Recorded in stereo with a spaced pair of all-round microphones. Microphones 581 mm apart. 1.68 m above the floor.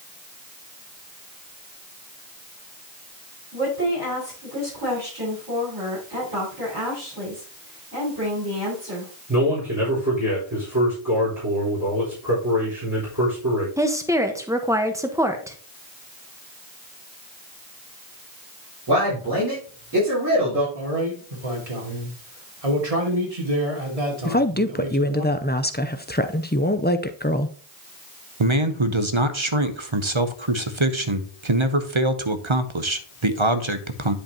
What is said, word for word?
Would they ask this question for her at Doctor Ashley's and bring the answer? No one can ever forget his first guard tour with all its preparation and perspiration. His spirits required support. Why, blame it, it's a riddle, don't... All right, replied Calhoun. I will try to meet you there at that time. If I do put you into that mask I have threatened, you won't like it, girl. A man who does not shrink from self-crucifixion can never fail to accomplish the object upon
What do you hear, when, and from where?
3.5 s a woman speaking: 35° right (ahead or behind), 6.5 m
9.3 s a man speaking: 35° right (ahead or behind), 4.5 m
13.8 s a woman speaking: 5° right (ahead or behind), 1.1 m
18.9 s a man speaking: 35° right (ahead or behind), 5 m
20.8 s a man speaking: 80° right, 2 m
24.2 s a woman speaking: 20° left (ahead or behind), 0.5 m
28.4 s a man speaking: 55° right (ahead or behind), 0.8 m